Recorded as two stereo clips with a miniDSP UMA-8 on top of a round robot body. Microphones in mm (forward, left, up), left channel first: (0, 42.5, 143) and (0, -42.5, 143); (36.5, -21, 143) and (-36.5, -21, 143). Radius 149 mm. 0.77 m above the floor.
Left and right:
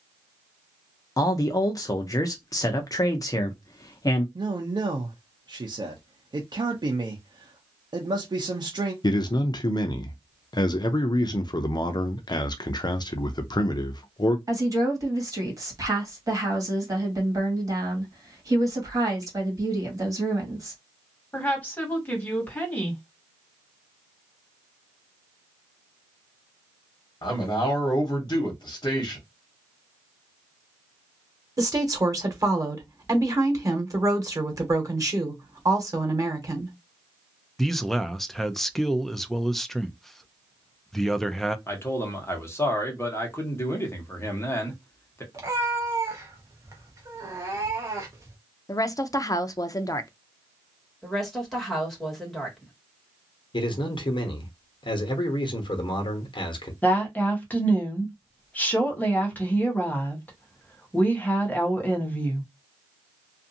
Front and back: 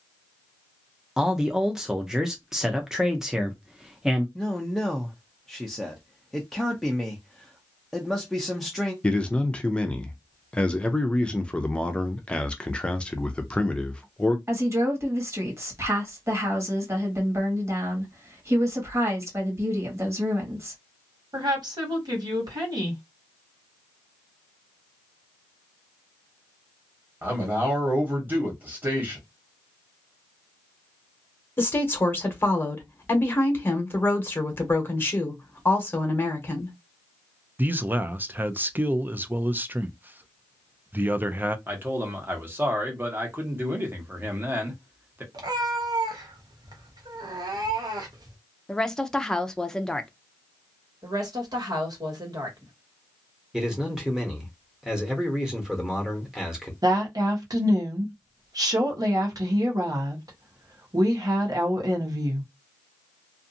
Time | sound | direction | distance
1.2 | a man speaking | 100° left | 0.7 m
4.3 | a man speaking | 90° right | 0.7 m
9.0 | a man speaking | 75° left | 0.6 m
14.5 | a woman speaking | 135° right | 1.8 m
21.3 | a woman speaking | 160° left | 1.7 m
27.2 | a man speaking | 120° left | 1.3 m
31.6 | a woman speaking | 55° right | 1.1 m
37.6 | a man speaking | 175° left | 0.6 m
41.7 | a man speaking | 135° left | 1.3 m
45.3 | a cat meowing | 145° right | 0.7 m
48.7 | a woman speaking | 80° left | 0.6 m
51.0 | a woman speaking | 175° left | 1.6 m
53.5 | a man speaking | 100° left | 1.1 m
56.8 | a woman speaking | 160° left | 1.2 m